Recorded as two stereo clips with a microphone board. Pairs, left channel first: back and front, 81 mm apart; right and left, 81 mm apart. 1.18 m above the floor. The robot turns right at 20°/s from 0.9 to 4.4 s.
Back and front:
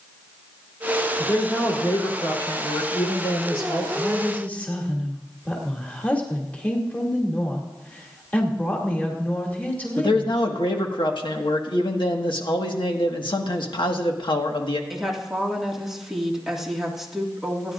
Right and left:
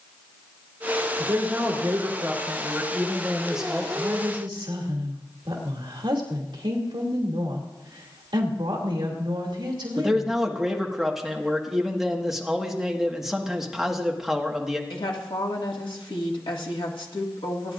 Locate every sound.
1.2 s a man speaking: 125° left, 3.5 m; by 3.9 s straight behind, 3.5 m
4.0 s a woman speaking: 100° left, 2.5 m; by 10.3 s 110° left, 2.5 m
10.0 s a man speaking: 175° left, 1.6 m
14.9 s a woman speaking: 85° right, 2 m